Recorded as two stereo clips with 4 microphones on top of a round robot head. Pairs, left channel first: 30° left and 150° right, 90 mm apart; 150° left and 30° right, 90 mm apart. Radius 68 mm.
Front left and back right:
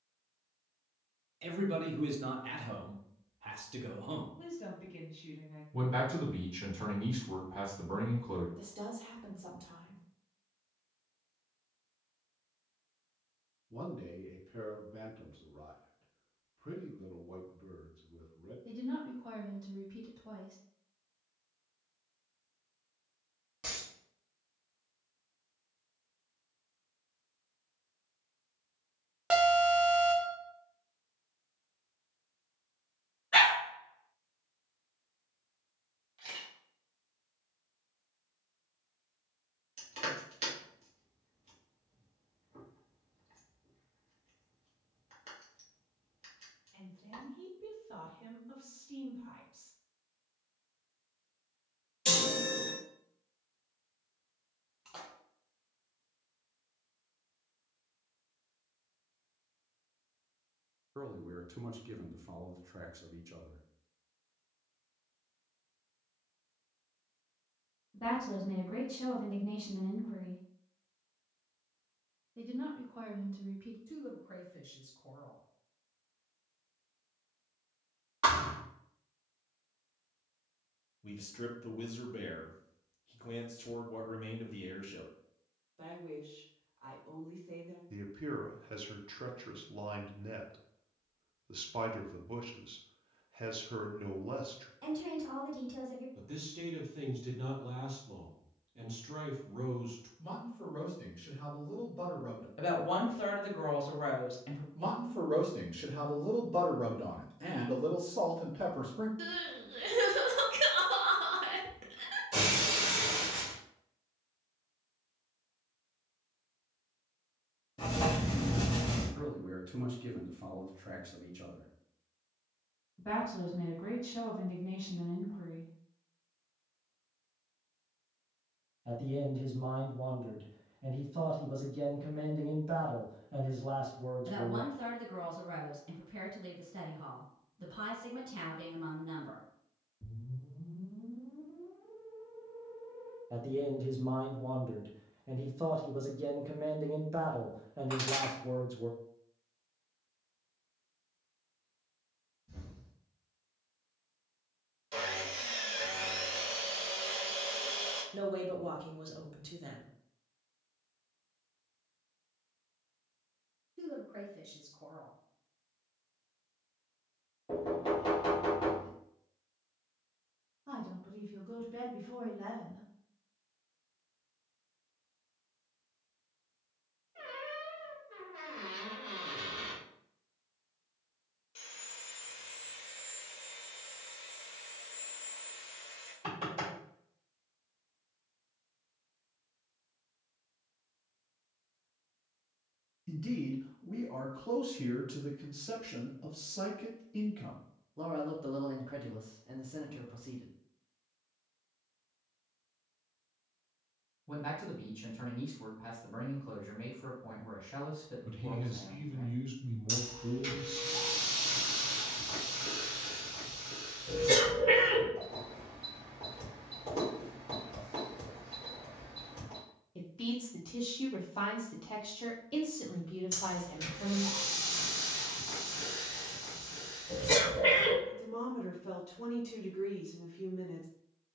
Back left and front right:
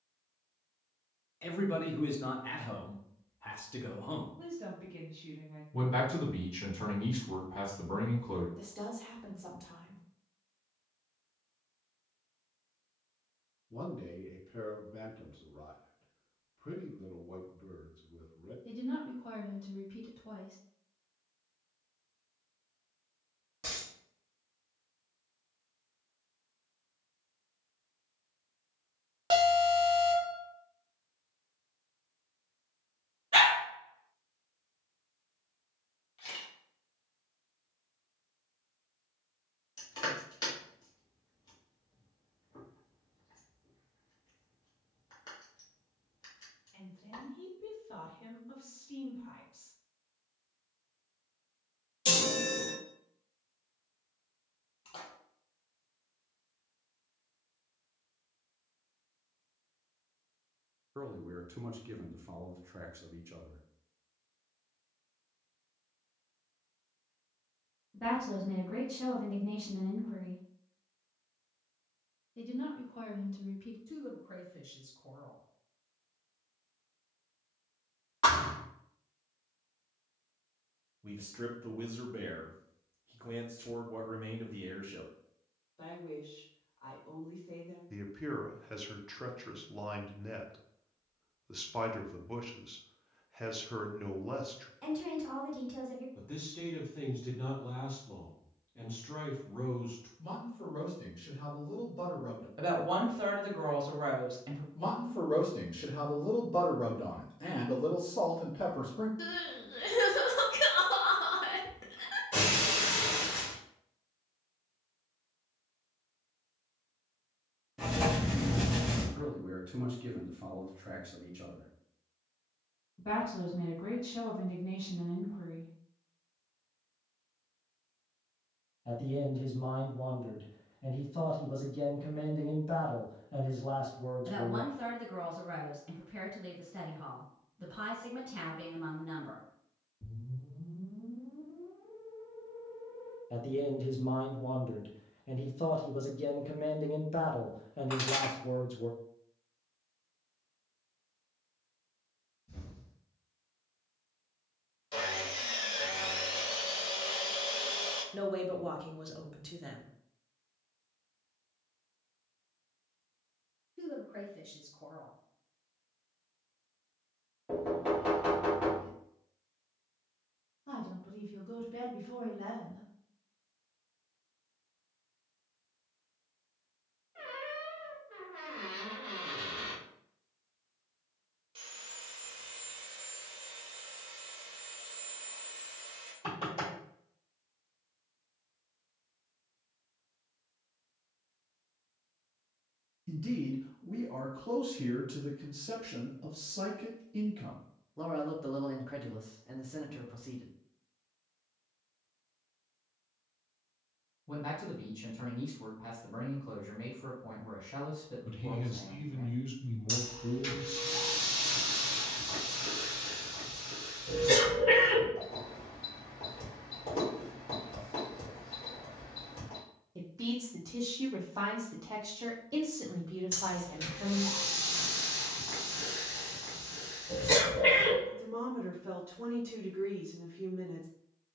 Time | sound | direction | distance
1.4 | a man speaking | 145° right | 0.6 m
4.4 | a woman speaking | 35° left | 1.2 m
5.7 | a man speaking | straight behind | 1.5 m
8.6 | a woman speaking | 120° right | 0.8 m
13.7 | a man speaking | straight behind | 1.6 m
18.6 | a woman speaking | 155° left | 1.2 m
23.6 | a dropped coin | 80° right | 1.3 m
29.3 | an alarm | 70° right | 0.5 m
33.3 | a dog barking | 40° right | 1.3 m
36.2 | a camera shutter | 170° left | 1.0 m
39.8 | crushing | 165° right | 0.8 m
46.7 | a woman speaking | 175° left | 1.2 m
52.0 | a chime | 110° left | 0.9 m
54.9 | a splash | 125° left | 0.7 m
61.0 | a man speaking | 95° right | 0.5 m
67.9 | a woman speaking | 70° left | 0.8 m
72.4 | a woman speaking | 140° left | 0.5 m
73.9 | a woman speaking | 100° left | 1.5 m
78.2 | a thud | straight behind | 1.5 m
81.0 | a man speaking | 40° left | 0.5 m
85.8 | a woman speaking | 165° right | 1.3 m
87.9 | a man speaking | 115° right | 0.5 m
94.8 | a woman speaking | 110° right | 1.1 m
96.2 | a man speaking | 140° right | 0.8 m
100.2 | a man speaking | 100° left | 1.3 m
102.6 | a woman speaking | 15° left | 0.9 m
104.8 | a man speaking | 175° right | 0.9 m
109.2 | crying | 155° right | 0.5 m
112.3 | breaking glass | 150° right | 1.7 m
117.8 | writing | 55° left | 0.6 m
119.2 | a man speaking | 105° right | 1.0 m
123.0 | a woman speaking | 100° left | 1.5 m
128.8 | a man speaking | 175° right | 1.6 m
134.2 | a woman speaking | 105° right | 1.3 m
140.0 | a whoosh | 95° left | 1.0 m
143.3 | a man speaking | 150° left | 0.5 m
147.9 | a pop | 150° right | 1.6 m
152.5 | an explosion | 165° left | 1.4 m
154.9 | sawing | 175° right | 0.7 m
158.1 | a woman speaking | 115° right | 0.6 m
163.8 | a woman speaking | 115° right | 0.7 m
167.5 | knocking | 45° left | 0.9 m
170.7 | a woman speaking | 155° left | 0.8 m
177.2 | a squeak | 105° right | 1.0 m
181.6 | sawing | 5° left | 0.6 m
186.2 | knocking | 175° right | 1.5 m
193.1 | a man speaking | 65° right | 0.8 m
198.0 | a man speaking | 125° right | 0.5 m
204.3 | a man speaking | 100° left | 1.4 m
208.2 | a man speaking | 175° left | 0.5 m
209.9 | breathing | 170° right | 1.9 m
215.2 | keys jangling | 175° left | 1.3 m
219.9 | a woman speaking | 15° left | 0.5 m
223.3 | breathing | 85° left | 1.5 m
228.1 | a woman speaking | 35° left | 1.0 m